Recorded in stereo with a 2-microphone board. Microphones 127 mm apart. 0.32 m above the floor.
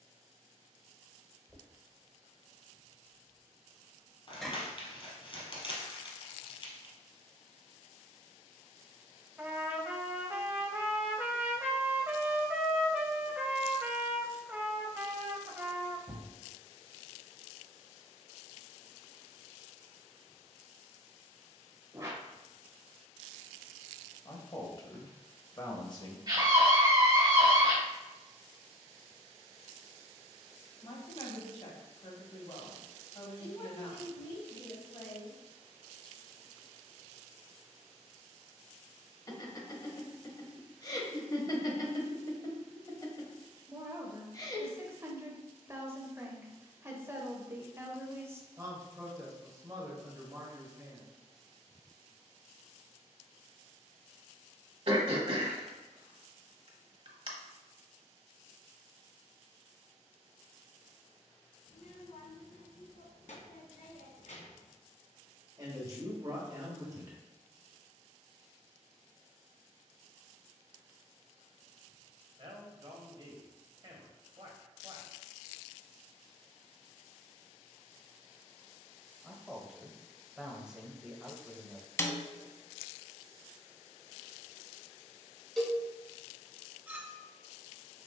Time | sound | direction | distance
1.5 | knocking | 5° left (ahead or behind) | 0.9 m
4.3 | crumpling | 45° left (ahead or behind) | 1.6 m
9.4 | a trumpet | 15° right (ahead or behind) | 0.6 m
16.1 | a thud | 30° right (ahead or behind) | 1.3 m
21.9 | a whoosh | 25° right (ahead or behind) | 1.2 m
24.2 | a man speaking | 35° left (ahead or behind) | 1.0 m
26.3 | a scream | 35° right (ahead or behind) | 2.0 m
30.8 | a woman speaking | 50° left (ahead or behind) | 1.5 m
33.4 | a woman speaking | 50° left (ahead or behind) | 1.8 m
39.3 | laughter | 30° left (ahead or behind) | 1.1 m
43.7 | a woman speaking | 20° right (ahead or behind) | 0.8 m
48.6 | a man speaking | 25° right (ahead or behind) | 1.3 m
54.9 | throat clearing | 45° right (ahead or behind) | 1.1 m
61.7 | a child speaking | 70° left (ahead or behind) | 1.5 m
65.6 | a man speaking | 30° right (ahead or behind) | 1.7 m
72.4 | a man speaking | 40° right (ahead or behind) | 1.2 m
79.2 | a man speaking | 5° right (ahead or behind) | 1.1 m
82.0 | a snare drum | 20° left (ahead or behind) | 0.6 m
85.6 | a cowbell | 5° left (ahead or behind) | 1.3 m
86.9 | a clink | 15° right (ahead or behind) | 0.6 m